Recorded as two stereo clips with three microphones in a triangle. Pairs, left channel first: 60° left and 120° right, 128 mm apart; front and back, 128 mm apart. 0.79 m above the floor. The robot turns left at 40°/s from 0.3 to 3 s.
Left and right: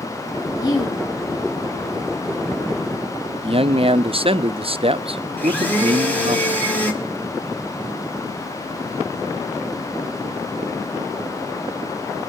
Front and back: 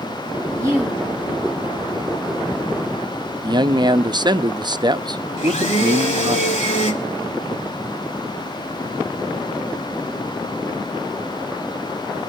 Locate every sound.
0.5 s a woman speaking: 120° left, 1.8 m; by 1.1 s 100° left, 1.8 m
3.4 s a man speaking: 140° right, 0.6 m
5.4 s a blender: 15° right, 2.5 m